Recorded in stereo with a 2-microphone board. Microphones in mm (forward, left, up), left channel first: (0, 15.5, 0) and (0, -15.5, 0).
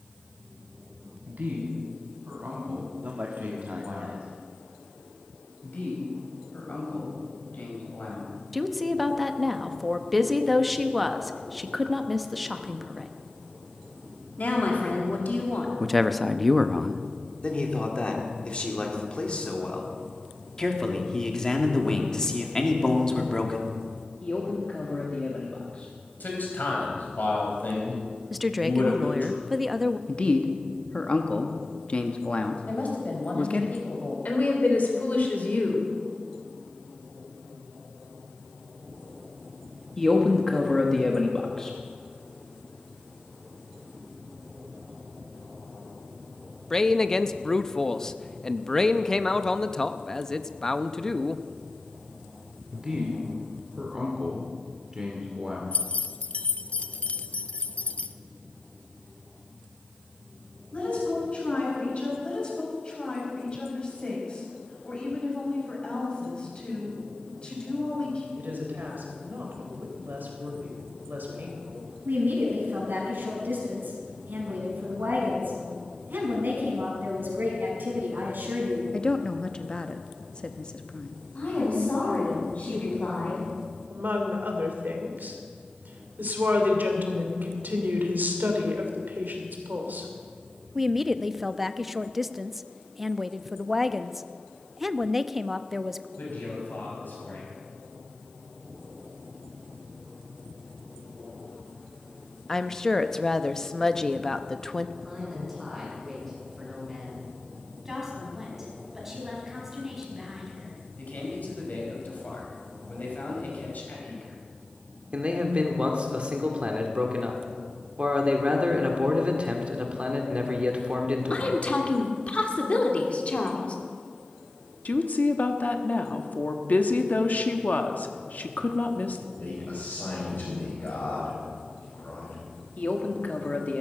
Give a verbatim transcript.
D, her uncle. Number James Lemon. D, her uncle, James Lemon. She would see about that now, for busy though she was, she could not miss the shopping parade. Now, my friend, what do you want? Whichever side you were on. Then he thought that, if she liked the place so well. Carefully, he examined the wing to see if any bones were broken. He opened the cover of the evidence box. Six times, vile thing. Mister Drake and the lawyer for the other... Indeed, her uncle, James Blount, there must have been one was getting people. And we have been as foolish as you. He opened the cover of the ebony box. Brain against brute force, and Brain came out on the top, as it's bound to do. Indeed, her uncle, James Blount. Let us both try for each other. Let us both try for each other's sakes, or even if only for Alice's, to to do all we can. It is a task not only less worthy, less painful. We immediately fell back a short distance and waited for the wagons. And when they came up, there was great activity, I assure you. I don't know much about it, said Missus Prime. I am sorry, she replied. Among other things, the swarthy gentleman continued his study of the patient's pulse. We immediately fell back a short distance and waited for the wagons. And when they came up, there was... Legio fog this morning. I'm sure it's rather smudgy about the twin... Time and tide wait for no man. Jocelyn went, but she left consternation behind her. They came into the bay of Tafar, when they found Akesh at anchor. Can they have been once a single planet broken up? Or are they rather an abortive attempt at a planet never yet formed into... I am talking possibilities, Charles. She would see about that now, for busy though she was, she could not miss... Leave a sign to me, God. He opened the cover of the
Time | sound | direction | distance
1.2 | a man speaking | 60° right (ahead or behind) | 5 m
3.0 | a man speaking | 55° right (ahead or behind) | 1.2 m
5.6 | a man speaking | 70° left (ahead or behind) | 5.5 m
8.5 | a woman speaking | 5° right (ahead or behind) | 0.9 m
14.4 | a woman speaking | 60° left (ahead or behind) | 2.0 m
15.8 | a man speaking | centre (ahead or behind) | 0.6 m
17.4 | a man speaking | 35° left (ahead or behind) | 2.5 m
20.6 | a man speaking | 25° left (ahead or behind) | 1.8 m
24.2 | a man speaking | 40° left (ahead or behind) | 1.7 m
26.2 | a man speaking | 65° left (ahead or behind) | 3.5 m
28.3 | a woman speaking | 5° right (ahead or behind) | 0.6 m
30.1 | a man speaking | 35° left (ahead or behind) | 1.0 m
32.7 | a woman speaking | 55° left (ahead or behind) | 4 m
34.2 | a woman speaking | 60° left (ahead or behind) | 3.5 m
40.0 | a man speaking | 15° left (ahead or behind) | 1.2 m
46.7 | a man speaking | 15° left (ahead or behind) | 0.5 m
52.7 | a man speaking | 20° right (ahead or behind) | 1.8 m
55.7 | keys jangling | 40° left (ahead or behind) | 0.5 m
60.7 | a woman speaking | 45° left (ahead or behind) | 8 m
62.2 | a woman speaking | 35° left (ahead or behind) | 5.5 m
68.4 | a woman speaking | 75° right (ahead or behind) | 4 m
72.0 | a woman speaking | 80° right | 5.5 m
78.9 | a woman speaking | 25° left (ahead or behind) | 0.6 m
81.3 | a woman speaking | 45° left (ahead or behind) | 4.5 m
83.9 | a woman speaking | 75° right (ahead or behind) | 2.5 m
90.8 | a woman speaking | 10° right (ahead or behind) | 0.5 m
96.2 | a man speaking | 70° left (ahead or behind) | 6.5 m
102.5 | a woman speaking | 15° left (ahead or behind) | 0.6 m
105.0 | a man speaking | centre (ahead or behind) | 6.5 m
107.8 | a woman speaking | 15° right (ahead or behind) | 5 m
111.0 | a man speaking | 65° left (ahead or behind) | 4.5 m
115.1 | a man speaking | 45° right (ahead or behind) | 1.5 m
121.3 | a woman speaking | 40° left (ahead or behind) | 1.6 m
124.8 | a woman speaking | 55° left (ahead or behind) | 0.9 m
129.4 | a man speaking | 75° left (ahead or behind) | 5 m
132.8 | a man speaking | 50° left (ahead or behind) | 1.7 m